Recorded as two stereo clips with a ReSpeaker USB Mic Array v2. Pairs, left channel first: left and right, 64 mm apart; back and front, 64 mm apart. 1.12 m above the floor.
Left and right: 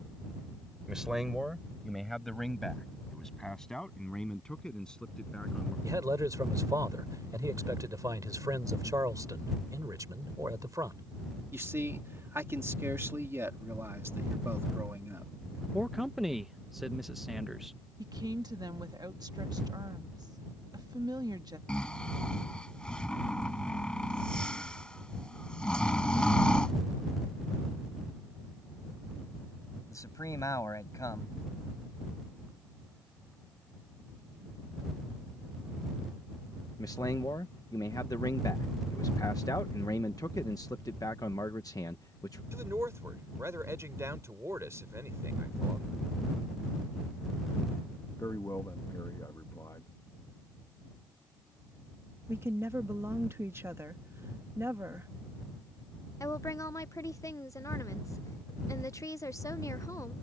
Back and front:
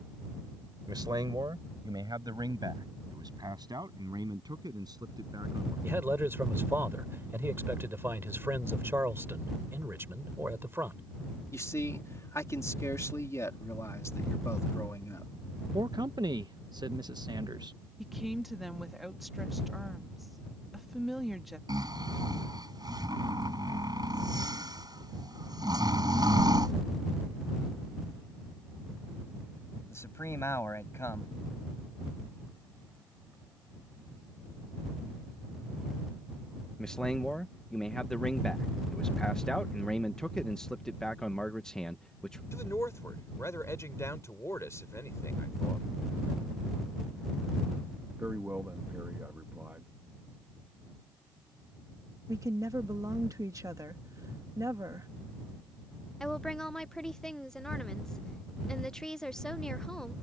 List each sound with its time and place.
0.9 s a man speaking: 10° right; by 5.7 s 15° left
5.8 s a man speaking: 55° right
11.5 s a man speaking: 140° right
15.7 s a man speaking: straight ahead
18.0 s a woman speaking: 90° right
21.7 s snoring: 15° left
29.9 s a man speaking: 130° left
36.8 s a man speaking: 100° left
42.5 s a man speaking: 135° right
48.2 s a man speaking: 60° left
52.3 s a woman speaking: 40° right
56.2 s a woman speaking: 100° left